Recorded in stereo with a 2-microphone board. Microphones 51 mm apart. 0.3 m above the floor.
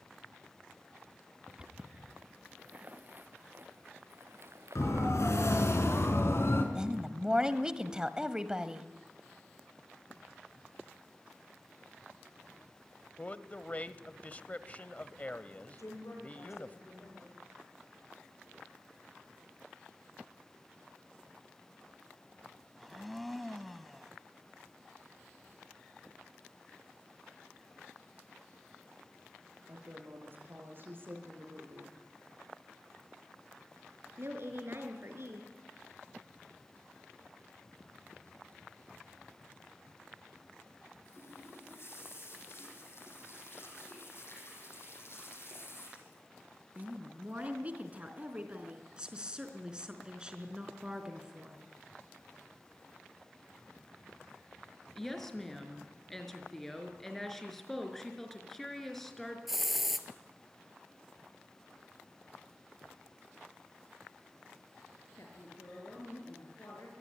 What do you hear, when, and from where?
1.5 s footsteps: 15° right (ahead or behind), 2.5 m; by 5.4 s 65° right (ahead or behind), 2 m
4.8 s a siren: 70° left (ahead or behind), 5.5 m; by 6.7 s 55° left (ahead or behind), 4.5 m
6.8 s a woman speaking: 15° right (ahead or behind), 1.3 m
13.2 s a man speaking: 30° left (ahead or behind), 1.2 m
15.8 s a woman speaking: 80° left, 9 m
22.8 s a blender: centre (ahead or behind), 1.2 m
29.7 s a woman speaking: 45° right (ahead or behind), 8 m
34.2 s a woman speaking: 55° right (ahead or behind), 5 m
41.0 s a running tap: 55° left (ahead or behind), 9 m
46.8 s a woman speaking: 30° right (ahead or behind), 3.5 m
49.0 s a woman speaking: 15° right (ahead or behind), 4.5 m
55.0 s a woman speaking: 5° left (ahead or behind), 5 m
59.5 s a hiss: 5° right (ahead or behind), 2 m
65.2 s a woman speaking: 65° left (ahead or behind), 7 m